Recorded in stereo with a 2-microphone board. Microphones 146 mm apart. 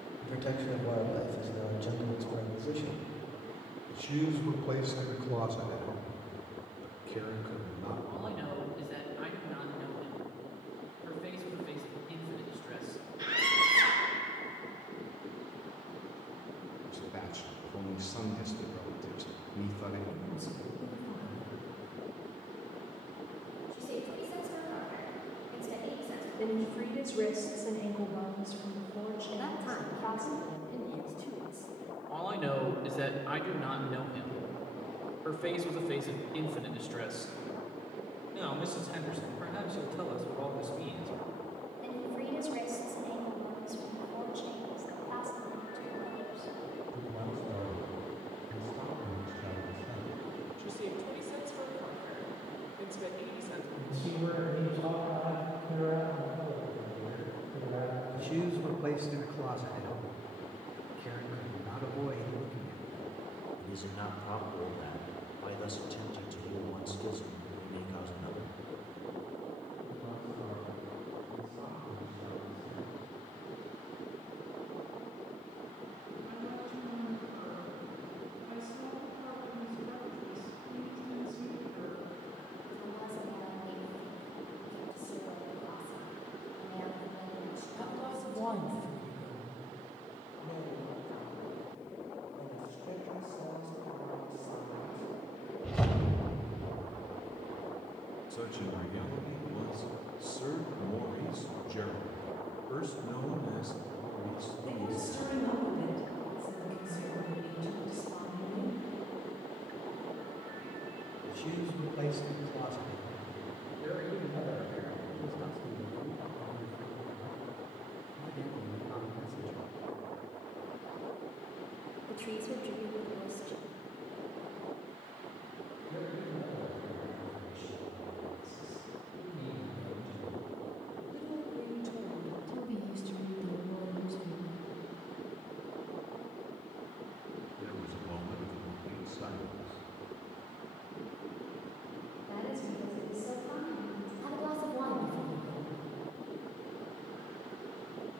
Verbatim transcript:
Protection of wildlife is now a gentleman's proposition. Shoes were placed in the closet at home. Karen could not. All I know is that I do not know him. Her face was a face of infinite distress. There's a bachelor, only some distant relatives. Me thought it was. Did you say twenty cents for a carpet? Instead eighty cents. Then he freed his wrists and ankle bones from the four chains. That time, possible Indians too. All I know is that I do not know him. Her face was a face of infinite distress. Now, Missus Henderson, perhaps you'll tell us what all this means. Then he freed his wrists and ankle bones from the four chains that fastened him to the pillars. She saved twenty cents for a car fare and spent eighty cents on it. See where he talked about clear out the color. Shoes were placed in a closet at home. Karen could not avoid looking at it. Is it not probable that, by thus attempting to heal one schism, we may cause another? Such in reality was Sir Maurice Gerald, first known as Maurice. They were stirring up a bit, said the conservative agent despondently. The shoes were placed in the closet. There are even other apparently. It was not something to do with the trees were dripping with moisture.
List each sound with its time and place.
0.2 s a man speaking: 40° left (ahead or behind), 1.6 m
3.9 s a man speaking: 40° right (ahead or behind), 1.1 m
8.1 s a man speaking: 5° right (ahead or behind), 2.5 m
13.2 s a scream: 35° right (ahead or behind), 2.5 m
16.9 s a man speaking: 20° left (ahead or behind), 0.9 m
20.1 s a man speaking: 15° left (ahead or behind), 2.5 m
23.7 s a woman speaking: 50° right (ahead or behind), 3 m
26.4 s a woman speaking: 15° left (ahead or behind), 1.0 m
29.3 s a man speaking: 15° left (ahead or behind), 0.9 m
32.1 s a man speaking: 5° left (ahead or behind), 1.1 m
38.3 s a man speaking: 10° right (ahead or behind), 1.1 m
41.8 s a woman speaking: 65° right (ahead or behind), 2.5 m
46.9 s a man speaking: 45° right (ahead or behind), 3.5 m
50.6 s a woman speaking: 45° right (ahead or behind), 1.4 m
53.8 s a man speaking: 55° right (ahead or behind), 1.9 m
58.1 s a man speaking: 15° right (ahead or behind), 0.8 m
63.6 s a man speaking: 35° left (ahead or behind), 1.0 m
69.8 s a man speaking: 30° right (ahead or behind), 3.5 m
76.2 s a woman speaking: 80° right, 4 m
82.6 s a woman speaking: 15° left (ahead or behind), 4 m
87.8 s a woman speaking: centre (ahead or behind), 2 m
90.4 s a woman speaking: 55° left (ahead or behind), 1.9 m
95.6 s a whoosh: 5° left (ahead or behind), 1.1 m
98.3 s a man speaking: 25° left (ahead or behind), 0.9 m
104.6 s a woman speaking: 30° left (ahead or behind), 4 m
111.3 s a man speaking: 60° left (ahead or behind), 1.7 m
113.8 s a man speaking: 10° right (ahead or behind), 4 m
115.1 s a man speaking: 5° right (ahead or behind), 0.9 m
122.1 s a woman speaking: 10° left (ahead or behind), 0.9 m
125.9 s a man speaking: 50° left (ahead or behind), 2 m
131.1 s a woman speaking: 25° right (ahead or behind), 1.8 m
132.5 s a woman speaking: 70° left (ahead or behind), 2.5 m
137.6 s a man speaking: 20° right (ahead or behind), 1.0 m
142.3 s a woman speaking: 30° left (ahead or behind), 2.0 m
144.2 s a woman speaking: 30° right (ahead or behind), 3.5 m